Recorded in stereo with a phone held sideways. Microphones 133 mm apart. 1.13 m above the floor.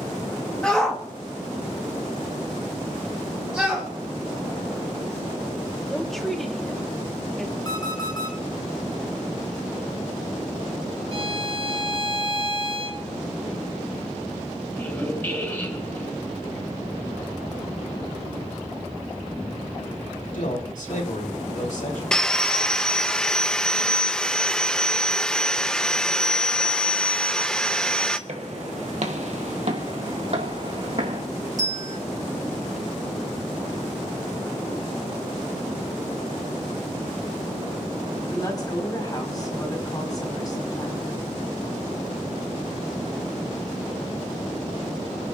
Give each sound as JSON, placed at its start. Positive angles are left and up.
{"t": 0.6, "sound": "a shout", "side_deg": 10, "distance_m": 1.5}
{"t": 5.9, "sound": "a woman speaking", "side_deg": 0, "distance_m": 2.0}
{"t": 7.7, "sound": "an alarm clock", "side_deg": 30, "distance_m": 5.0}
{"t": 11.1, "sound": "a violin", "side_deg": -45, "distance_m": 2.0}
{"t": 14.7, "sound": "a squeak", "side_deg": 15, "distance_m": 5.5}
{"t": 20.3, "sound": "a man speaking", "side_deg": 80, "distance_m": 3.5}
{"t": 22.1, "sound": "sawing", "side_deg": 5, "distance_m": 0.7}
{"t": 28.3, "sound": "footsteps", "side_deg": -60, "distance_m": 1.9}
{"t": 31.6, "sound": "a bell", "side_deg": -80, "distance_m": 5.5}
{"t": 38.2, "sound": "a woman speaking", "side_deg": 30, "distance_m": 4.5}